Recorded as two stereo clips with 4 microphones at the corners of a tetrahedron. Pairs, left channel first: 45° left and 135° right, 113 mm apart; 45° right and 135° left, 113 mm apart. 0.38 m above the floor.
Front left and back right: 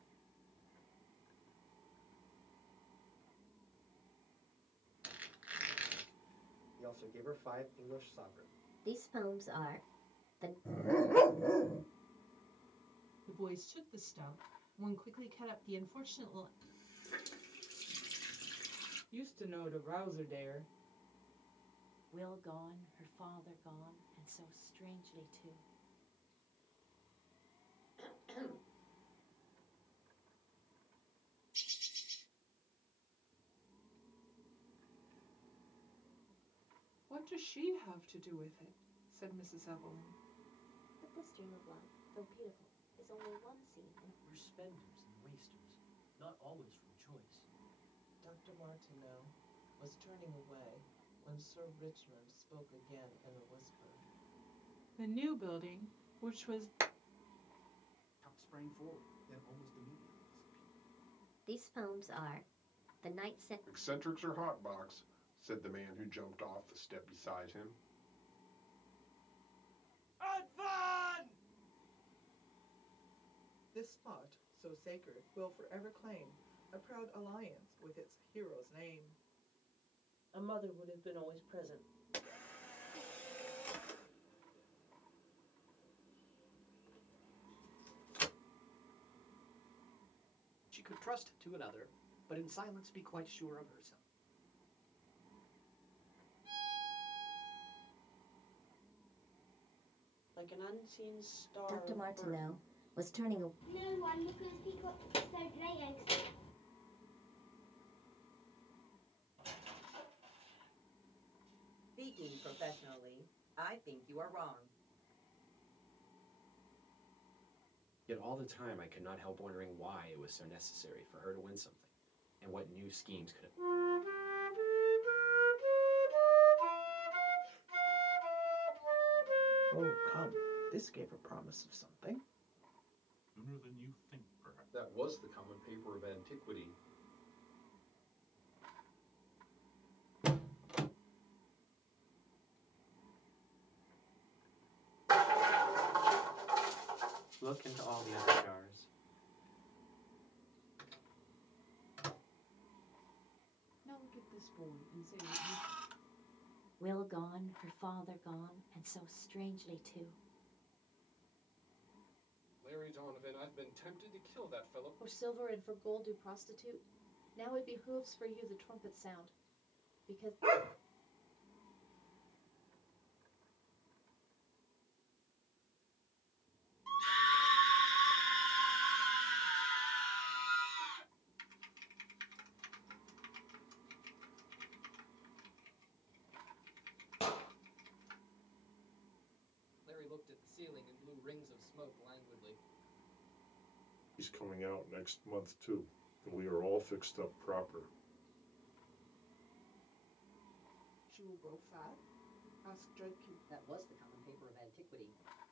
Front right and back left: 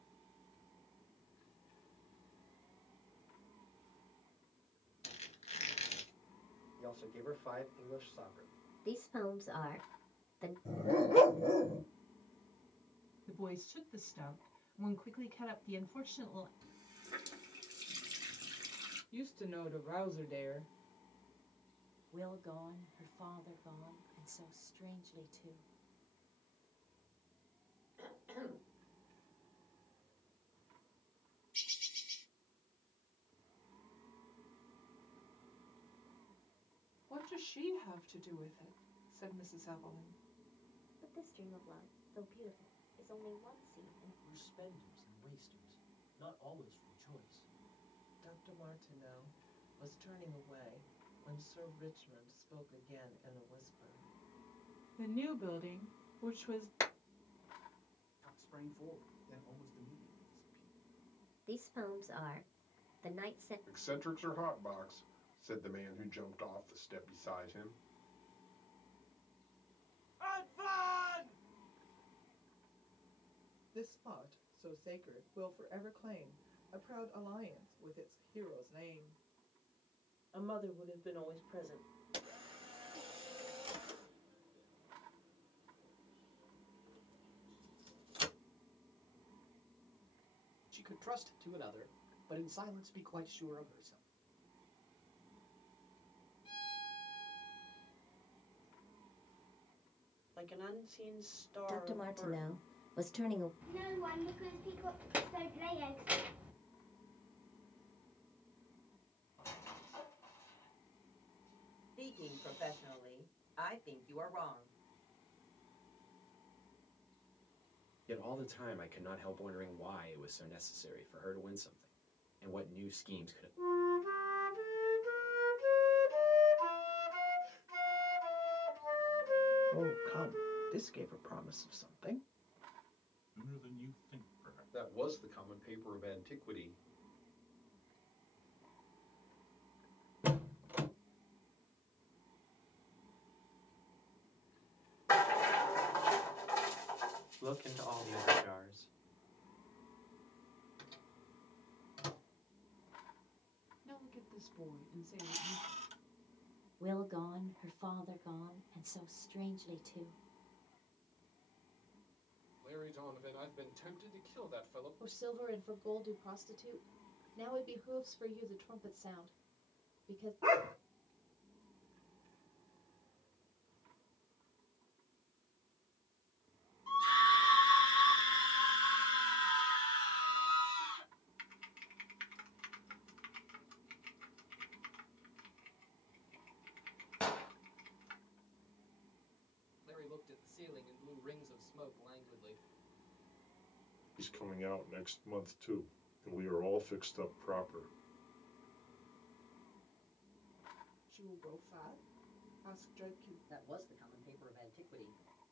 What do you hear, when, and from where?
5.0 s a squeak: 60° right, 0.6 m
6.8 s a man speaking: 110° right, 1.3 m
8.8 s a woman speaking: 110° right, 1.0 m
10.7 s a dog barking: 30° right, 1.2 m
13.3 s a woman speaking: 110° right, 1.9 m
16.6 s a running tap: 90° left, 0.9 m
19.1 s a woman speaking: 95° right, 0.9 m
22.1 s a woman speaking: 160° left, 1.0 m
28.0 s a cough: 120° left, 0.8 m
31.5 s a bird: 110° right, 1.6 m
37.1 s a woman speaking: 60° right, 1.2 m
41.0 s a woman speaking: 10° left, 1.0 m
44.2 s a man speaking: 60° right, 1.5 m
48.2 s a woman speaking: 120° right, 1.7 m
55.0 s a woman speaking: 65° right, 0.8 m
56.8 s a clap: 90° right, 0.7 m
58.2 s a man speaking: 30° right, 1.0 m
61.5 s a woman speaking: 160° left, 0.8 m
63.7 s a man speaking: 55° right, 1.1 m
70.2 s a shout: 55° right, 1.1 m
73.7 s a woman speaking: 130° left, 1.1 m
80.3 s a woman speaking: 135° right, 1.2 m
82.1 s a camera shutter: 120° left, 0.8 m
90.7 s a man speaking: 120° left, 1.0 m
96.5 s a violin: 90° right, 1.1 m
100.4 s a woman speaking: 55° left, 1.1 m
101.7 s a woman speaking: 130° right, 0.8 m
103.6 s a child speaking: 60° left, 0.7 m
109.4 s a squeak: 110° right, 1.5 m
112.0 s a woman speaking: 110° right, 1.5 m
118.1 s a man speaking: 80° right, 1.0 m
123.6 s a flute: 165° right, 1.0 m
129.7 s a woman speaking: 165° right, 0.8 m
133.3 s a man speaking: 35° right, 1.8 m
134.7 s a man speaking: 120° right, 1.7 m
140.2 s a door slam: 160° left, 0.6 m
145.1 s a rattle: 95° right, 1.4 m
147.4 s a man speaking: 90° left, 1.2 m
150.8 s a microwave: 155° left, 1.5 m
153.8 s a woman speaking: 35° left, 0.8 m
155.2 s a camera shutter: 145° left, 0.7 m
156.8 s a woman speaking: 120° left, 1.0 m
162.6 s a man speaking: 170° left, 1.6 m
165.0 s a woman speaking: 125° left, 1.0 m
170.4 s a dog barking: 170° right, 0.8 m
176.9 s a scream: 35° right, 1.5 m
181.4 s typing on a keyboard: 150° right, 1.5 m
187.2 s an explosion: 35° left, 0.9 m
189.8 s a man speaking: 130° right, 1.8 m
194.2 s a man speaking: 25° left, 0.9 m
201.1 s a woman speaking: 155° left, 0.9 m
203.5 s a man speaking: straight behind, 1.3 m